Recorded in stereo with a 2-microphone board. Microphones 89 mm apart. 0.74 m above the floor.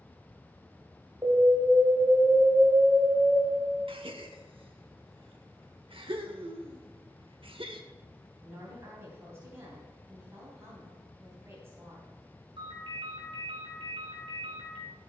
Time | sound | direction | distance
1.2 | an alarm | 45° right (ahead or behind) | 3 m
3.9 | a gasp | 80° right | 0.9 m
8.4 | a woman speaking | 30° right (ahead or behind) | 4.5 m
12.6 | a ringtone | 70° right (ahead or behind) | 3.5 m